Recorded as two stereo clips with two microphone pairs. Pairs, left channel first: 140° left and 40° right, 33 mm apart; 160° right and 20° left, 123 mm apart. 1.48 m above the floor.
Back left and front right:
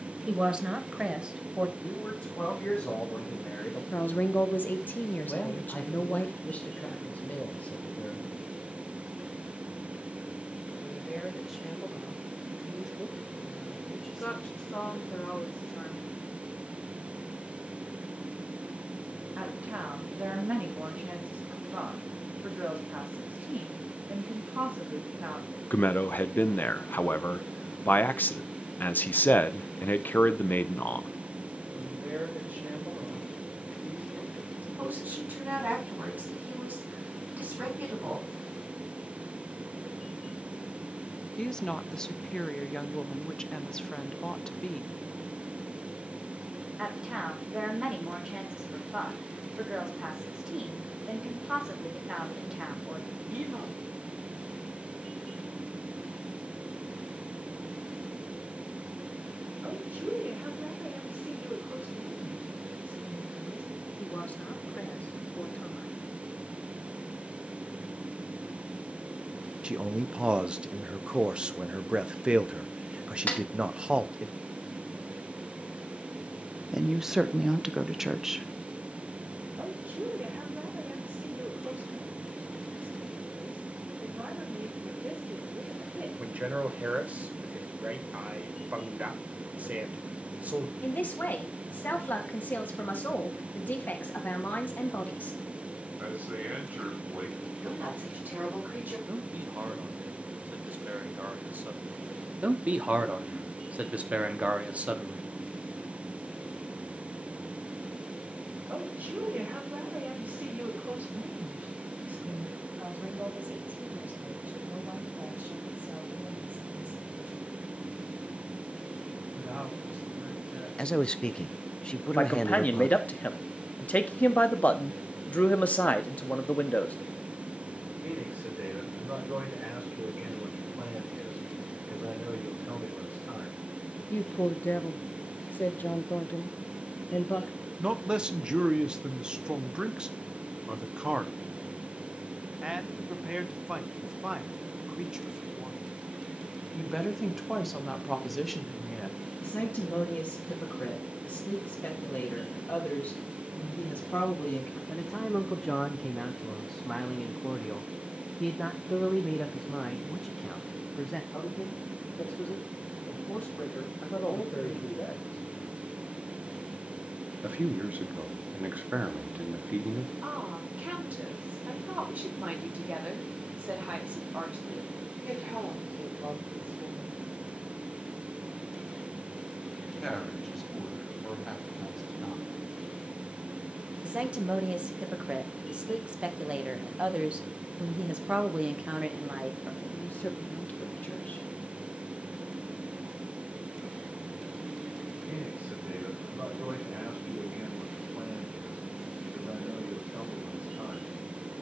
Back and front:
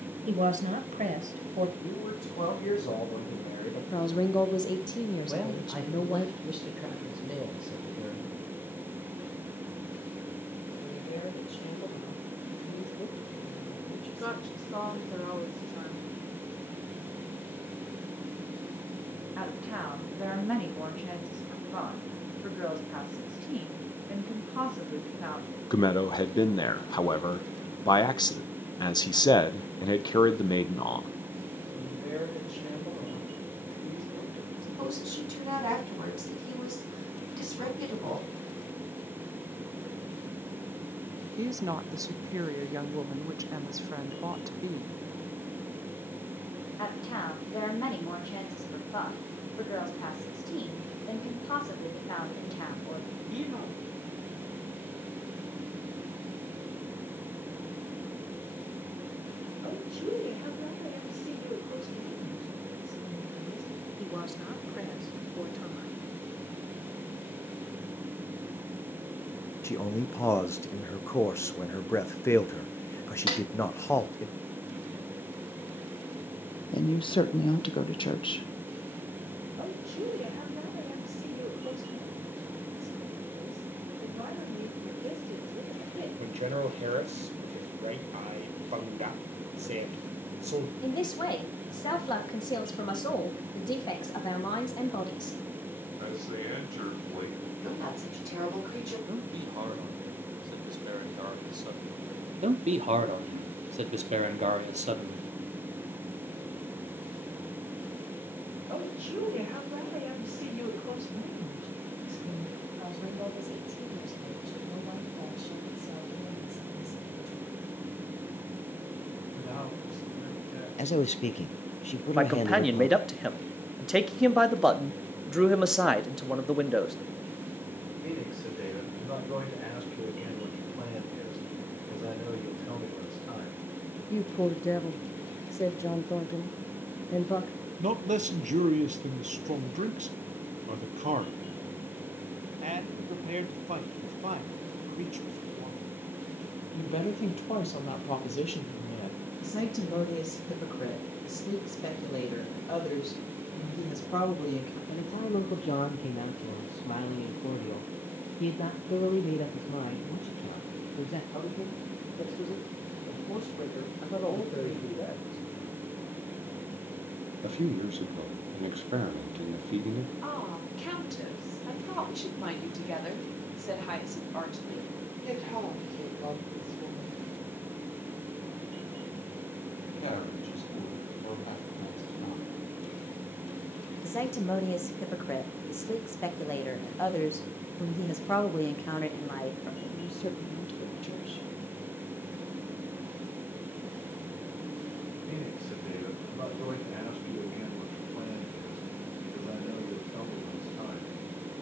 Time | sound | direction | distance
0.3 | a woman speaking | 15° left | 1.2 m
1.8 | a man speaking | 175° left | 1.9 m
3.9 | a woman speaking | 140° left | 1.0 m
5.3 | a man speaking | 100° left | 1.3 m
10.8 | a woman speaking | 125° right | 2 m
14.2 | a woman speaking | 110° left | 1.1 m
19.4 | a woman speaking | 60° right | 2.5 m
25.7 | a man speaking | 140° left | 0.6 m
31.7 | a woman speaking | 65° right | 6.5 m
34.6 | a woman speaking | 40° right | 5.5 m
41.4 | a woman speaking | 75° left | 0.6 m
46.8 | a woman speaking | 105° right | 3 m
53.3 | a man speaking | 60° right | 3.5 m
59.6 | a woman speaking | 35° right | 5 m
64.0 | a woman speaking | 105° left | 1.4 m
69.6 | a man speaking | 95° right | 0.6 m
73.3 | a snare drum | 155° left | 2 m
76.7 | a woman speaking | 115° right | 0.8 m
79.6 | a woman speaking | 45° right | 4 m
86.2 | a man speaking | 10° right | 1.5 m
90.8 | a man speaking | 145° left | 1.8 m
96.0 | a man speaking | 35° right | 4 m
97.6 | a woman speaking | 45° right | 6 m
99.1 | a man speaking | 35° right | 1.2 m
102.4 | a man speaking | straight ahead | 0.9 m
108.7 | a woman speaking | 60° right | 5 m
112.8 | a woman speaking | 40° right | 5 m
119.3 | a man speaking | 65° right | 3.5 m
120.8 | a man speaking | 165° right | 0.5 m
122.1 | a man speaking | 105° left | 0.9 m
128.0 | a man speaking | 65° right | 6 m
134.1 | a woman speaking | 130° left | 0.6 m
137.8 | a man speaking | 15° left | 0.7 m
142.6 | a man speaking | 20° left | 0.9 m
146.7 | a woman speaking | 130° right | 1.4 m
149.4 | a woman speaking | 140° left | 1.8 m
154.9 | a man speaking | 140° right | 0.7 m
161.3 | a man speaking | 165° left | 2 m
164.0 | a man speaking | 135° left | 0.7 m
167.4 | a man speaking | 15° right | 1.0 m
170.2 | a woman speaking | 70° right | 3 m
175.2 | a woman speaking | 70° right | 5 m
179.9 | a woman speaking | 130° right | 2.5 m
184.0 | a woman speaking | 90° right | 1.2 m
189.8 | a woman speaking | 160° left | 1.5 m
195.3 | a man speaking | 55° right | 4.5 m